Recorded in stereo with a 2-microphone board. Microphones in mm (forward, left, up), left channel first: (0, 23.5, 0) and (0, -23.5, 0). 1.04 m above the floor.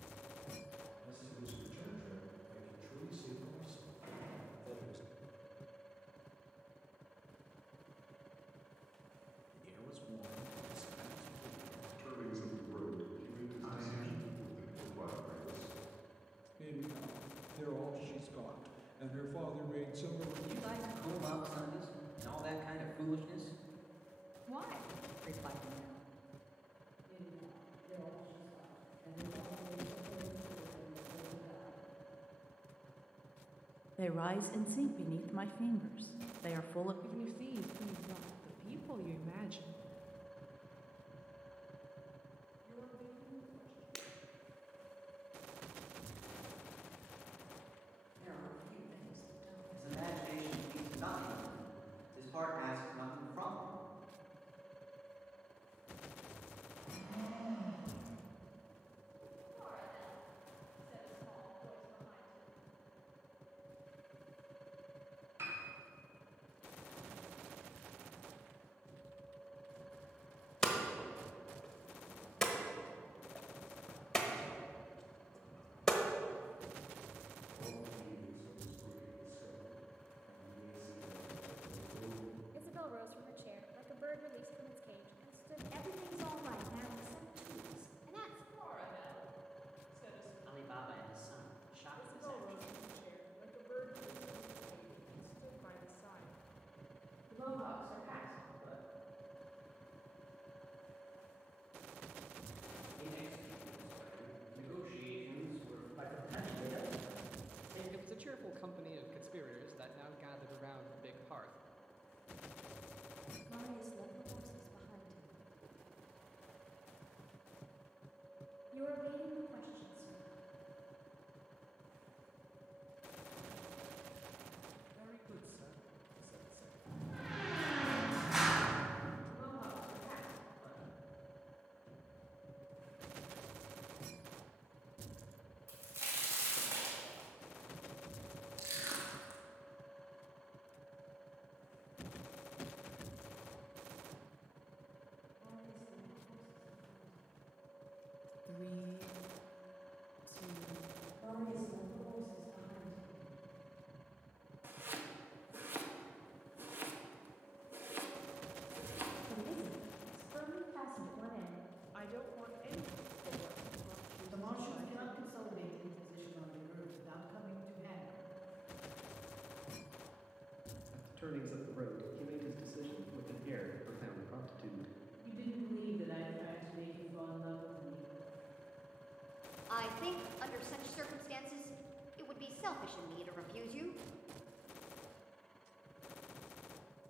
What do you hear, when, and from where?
1.0 s a man speaking: 30° right (ahead or behind), 3.5 m; by 5.0 s centre (ahead or behind), 1.1 m
4.0 s a gunshot: 55° right (ahead or behind), 3 m
9.5 s a man speaking: 15° right (ahead or behind), 1.0 m
11.7 s a man speaking: 10° left (ahead or behind), 2.5 m
13.6 s a man speaking: 70° right (ahead or behind), 3 m
16.6 s a woman speaking: centre (ahead or behind), 1.3 m
20.5 s a man speaking: 25° right (ahead or behind), 1.6 m
24.5 s a woman speaking: 35° right (ahead or behind), 0.9 m
27.1 s a woman speaking: 30° right (ahead or behind), 3 m
34.0 s a woman speaking: 30° left (ahead or behind), 0.5 m
37.0 s a woman speaking: 25° right (ahead or behind), 0.6 m
42.6 s a woman speaking: 25° right (ahead or behind), 3 m
44.0 s breaking glass: 5° left (ahead or behind), 1.2 m
48.2 s a woman speaking: 55° right (ahead or behind), 2.5 m
49.7 s a man speaking: 80° right, 3 m
56.7 s a blender: centre (ahead or behind), 1.9 m
59.5 s a woman speaking: 10° right (ahead or behind), 1.7 m
65.4 s a piano: 70° right (ahead or behind), 2.5 m
70.6 s hammering: 15° left (ahead or behind), 1.2 m
77.5 s a man speaking: 75° right (ahead or behind), 1.6 m
82.5 s a woman speaking: 45° right (ahead or behind), 0.7 m
85.7 s a woman speaking: 20° right (ahead or behind), 0.7 m
88.5 s a woman speaking: 10° left (ahead or behind), 2.5 m
90.5 s a man speaking: 25° right (ahead or behind), 1.8 m
92.0 s a woman speaking: 50° left (ahead or behind), 1.0 m
97.3 s a woman speaking: 65° right (ahead or behind), 2 m
103.0 s a man speaking: 65° right (ahead or behind), 1.8 m
106.0 s a man speaking: 60° right (ahead or behind), 3 m
107.9 s a man speaking: 25° right (ahead or behind), 0.7 m
113.5 s a woman speaking: 10° left (ahead or behind), 1.3 m
118.7 s a woman speaking: 60° right (ahead or behind), 1.6 m
125.0 s a man speaking: 45° right (ahead or behind), 0.9 m
126.9 s a door slam: 5° right (ahead or behind), 1.0 m
129.3 s a woman speaking: 25° left (ahead or behind), 3 m
135.7 s a crack: 70° right (ahead or behind), 2.5 m
138.6 s crushing: 85° right, 1.5 m
145.4 s a woman speaking: 25° right (ahead or behind), 4 m
148.4 s a woman speaking: 40° left (ahead or behind), 0.5 m
151.2 s a woman speaking: 85° right, 4.5 m
154.6 s chopping: 45° right (ahead or behind), 0.8 m
159.3 s a woman speaking: 20° right (ahead or behind), 0.9 m
161.9 s a woman speaking: 5° left (ahead or behind), 0.7 m
164.3 s a man speaking: 50° right (ahead or behind), 1.9 m
170.9 s a man speaking: 35° right (ahead or behind), 1.5 m
175.2 s a woman speaking: 85° right, 1.5 m
179.7 s a woman speaking: 20° left (ahead or behind), 0.9 m